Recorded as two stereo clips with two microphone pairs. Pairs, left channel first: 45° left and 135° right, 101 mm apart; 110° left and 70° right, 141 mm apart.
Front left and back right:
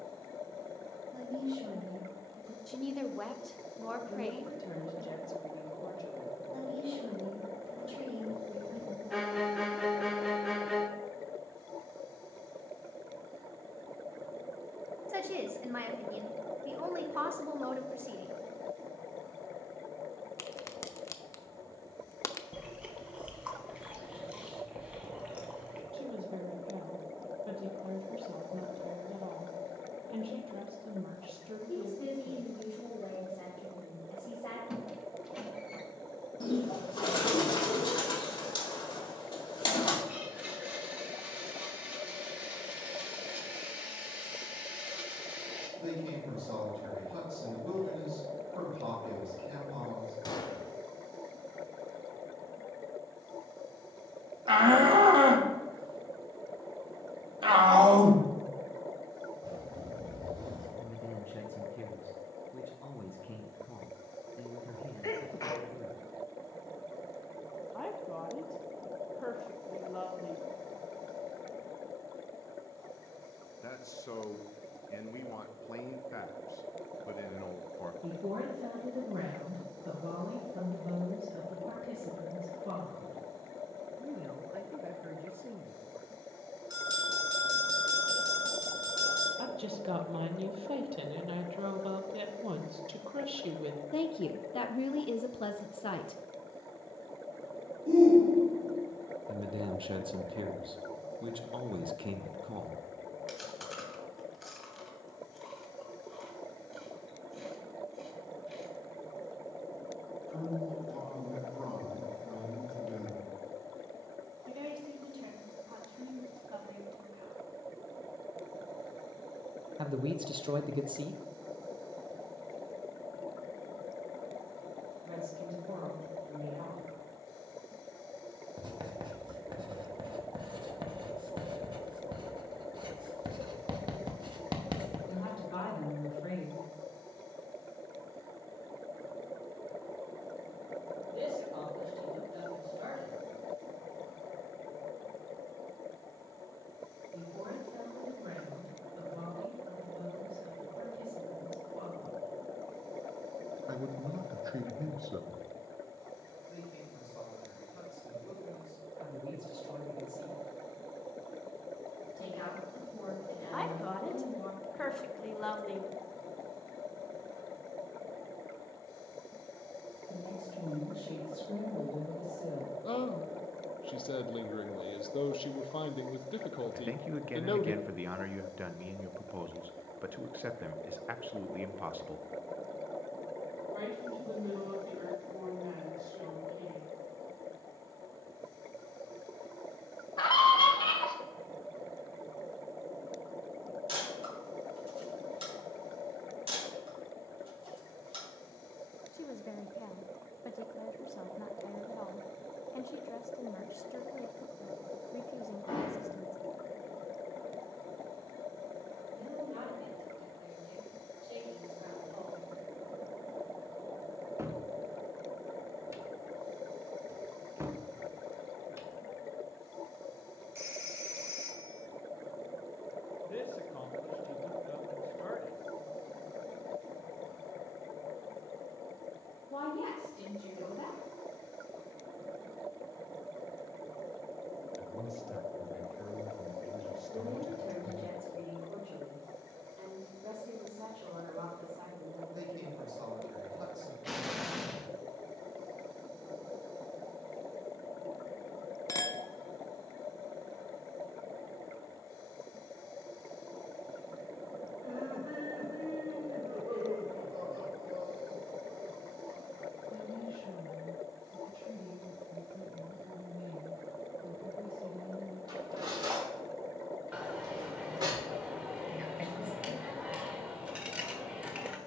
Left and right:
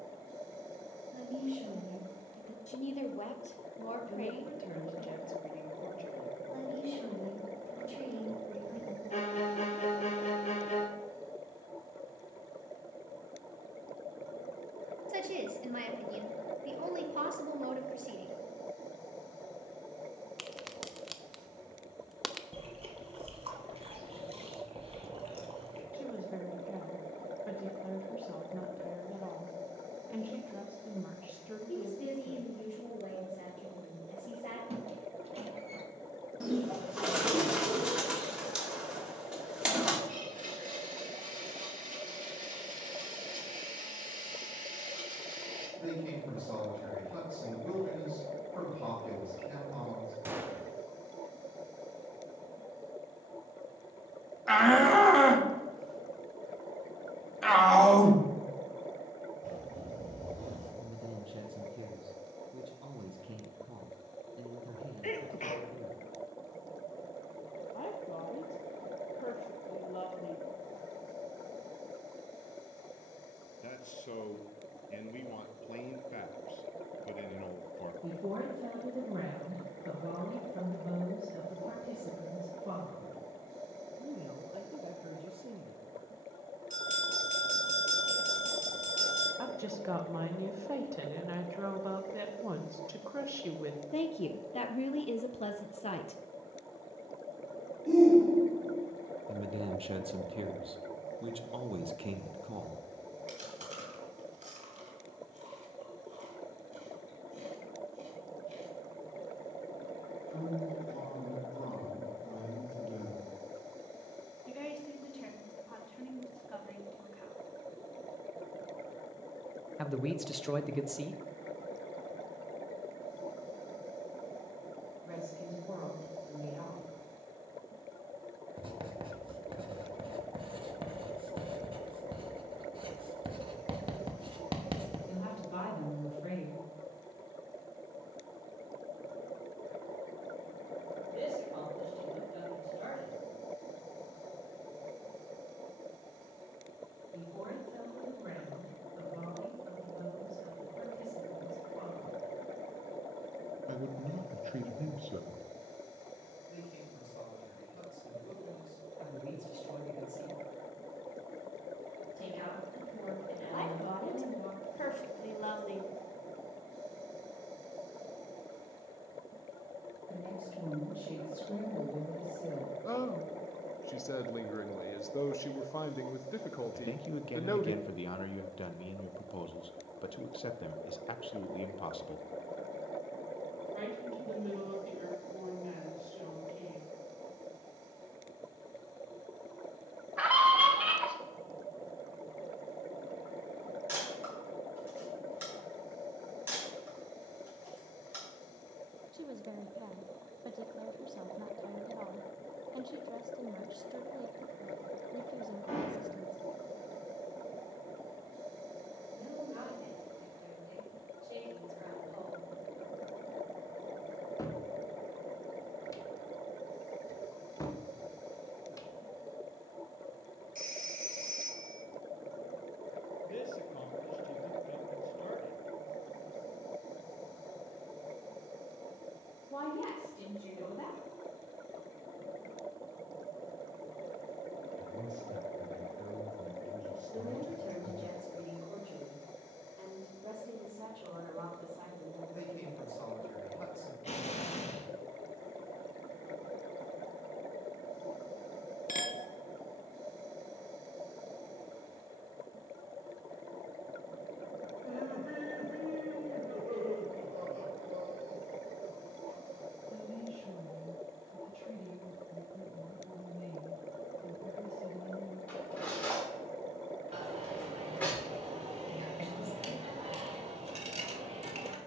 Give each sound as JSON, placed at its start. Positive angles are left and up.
{"t": 1.1, "sound": "a woman speaking", "azimuth_deg": -90, "distance_m": 1.5}
{"t": 2.7, "sound": "a woman speaking", "azimuth_deg": 135, "distance_m": 1.0}
{"t": 4.1, "sound": "a woman speaking", "azimuth_deg": 95, "distance_m": 1.5}
{"t": 6.5, "sound": "a woman speaking", "azimuth_deg": -145, "distance_m": 5.0}
{"t": 9.1, "sound": "a violin", "azimuth_deg": 140, "distance_m": 1.1}
{"t": 15.1, "sound": "a woman speaking", "azimuth_deg": -70, "distance_m": 1.0}
{"t": 20.4, "sound": "a crack", "azimuth_deg": 20, "distance_m": 0.6}
{"t": 22.5, "sound": "chewing", "azimuth_deg": -60, "distance_m": 1.6}
{"t": 25.9, "sound": "a woman speaking", "azimuth_deg": -150, "distance_m": 1.4}
{"t": 31.7, "sound": "a woman speaking", "azimuth_deg": 95, "distance_m": 3.0}
{"t": 34.7, "sound": "a squeak", "azimuth_deg": -55, "distance_m": 0.9}
{"t": 36.4, "sound": "a bird", "azimuth_deg": 15, "distance_m": 2.0}
{"t": 40.1, "sound": "a blender", "azimuth_deg": -60, "distance_m": 1.7}
{"t": 45.8, "sound": "a man speaking", "azimuth_deg": -150, "distance_m": 2.5}
{"t": 50.2, "sound": "a gunshot", "azimuth_deg": 5, "distance_m": 0.8}
{"t": 54.5, "sound": "a shout", "azimuth_deg": -165, "distance_m": 1.7}
{"t": 59.4, "sound": "a zipper", "azimuth_deg": -90, "distance_m": 4.5}
{"t": 60.8, "sound": "a man speaking", "azimuth_deg": -20, "distance_m": 0.7}
{"t": 65.0, "sound": "a sneeze", "azimuth_deg": 95, "distance_m": 0.9}
{"t": 67.7, "sound": "a woman speaking", "azimuth_deg": 125, "distance_m": 0.7}
{"t": 73.6, "sound": "a man speaking", "azimuth_deg": 100, "distance_m": 0.7}
{"t": 78.0, "sound": "a woman speaking", "azimuth_deg": -125, "distance_m": 1.4}
{"t": 84.0, "sound": "a man speaking", "azimuth_deg": -75, "distance_m": 0.6}
{"t": 86.7, "sound": "a bell", "azimuth_deg": -90, "distance_m": 4.5}
{"t": 89.4, "sound": "a woman speaking", "azimuth_deg": -140, "distance_m": 1.0}
{"t": 93.9, "sound": "a woman speaking", "azimuth_deg": 70, "distance_m": 0.5}
{"t": 97.9, "sound": "a shout", "azimuth_deg": -160, "distance_m": 2.5}
{"t": 99.3, "sound": "a man speaking", "azimuth_deg": -115, "distance_m": 0.7}
{"t": 103.3, "sound": "chewing", "azimuth_deg": -45, "distance_m": 2.0}
{"t": 110.3, "sound": "a man speaking", "azimuth_deg": 135, "distance_m": 2.5}
{"t": 114.5, "sound": "a woman speaking", "azimuth_deg": -170, "distance_m": 2.0}
{"t": 119.8, "sound": "a man speaking", "azimuth_deg": -160, "distance_m": 0.6}
{"t": 125.0, "sound": "a woman speaking", "azimuth_deg": -145, "distance_m": 4.0}
{"t": 128.6, "sound": "writing", "azimuth_deg": -115, "distance_m": 0.9}
{"t": 135.1, "sound": "a woman speaking", "azimuth_deg": 80, "distance_m": 4.5}
{"t": 141.1, "sound": "a man speaking", "azimuth_deg": -105, "distance_m": 4.0}
{"t": 147.1, "sound": "a woman speaking", "azimuth_deg": -135, "distance_m": 4.5}
{"t": 153.7, "sound": "a man speaking", "azimuth_deg": -90, "distance_m": 0.6}
{"t": 156.5, "sound": "a man speaking", "azimuth_deg": 105, "distance_m": 3.5}
{"t": 159.0, "sound": "a man speaking", "azimuth_deg": -95, "distance_m": 3.0}
{"t": 162.2, "sound": "a woman speaking", "azimuth_deg": 95, "distance_m": 5.0}
{"t": 163.5, "sound": "a woman speaking", "azimuth_deg": 130, "distance_m": 1.2}
{"t": 170.1, "sound": "a woman speaking", "azimuth_deg": 35, "distance_m": 2.0}
{"t": 172.8, "sound": "a man speaking", "azimuth_deg": 45, "distance_m": 0.6}
{"t": 176.7, "sound": "a man speaking", "azimuth_deg": 155, "distance_m": 0.5}
{"t": 183.7, "sound": "a woman speaking", "azimuth_deg": -85, "distance_m": 3.5}
{"t": 190.2, "sound": "a scream", "azimuth_deg": 10, "distance_m": 1.0}
{"t": 193.9, "sound": "a camera shutter", "azimuth_deg": -145, "distance_m": 4.0}
{"t": 199.1, "sound": "a woman speaking", "azimuth_deg": -10, "distance_m": 0.6}
{"t": 205.7, "sound": "hammering", "azimuth_deg": 75, "distance_m": 3.5}
{"t": 209.1, "sound": "a woman speaking", "azimuth_deg": -135, "distance_m": 4.5}
{"t": 214.4, "sound": "a cupboard door", "azimuth_deg": 170, "distance_m": 0.7}
{"t": 220.6, "sound": "a phone ringing", "azimuth_deg": -75, "distance_m": 1.8}
{"t": 223.2, "sound": "a man speaking", "azimuth_deg": 115, "distance_m": 0.9}
{"t": 229.5, "sound": "a woman speaking", "azimuth_deg": 55, "distance_m": 1.9}
{"t": 234.8, "sound": "a man speaking", "azimuth_deg": -45, "distance_m": 1.9}
{"t": 237.1, "sound": "a woman speaking", "azimuth_deg": -130, "distance_m": 3.0}
{"t": 242.3, "sound": "a man speaking", "azimuth_deg": 180, "distance_m": 1.9}
{"t": 244.0, "sound": "an explosion", "azimuth_deg": 135, "distance_m": 0.9}
{"t": 248.9, "sound": "a clink", "azimuth_deg": 100, "distance_m": 0.7}
{"t": 254.8, "sound": "laughter", "azimuth_deg": -105, "distance_m": 4.0}
{"t": 259.9, "sound": "a woman speaking", "azimuth_deg": -105, "distance_m": 4.5}
{"t": 265.5, "sound": "cutlery clinking", "azimuth_deg": -175, "distance_m": 2.5}
{"t": 267.1, "sound": "a dropped coin", "azimuth_deg": -60, "distance_m": 1.4}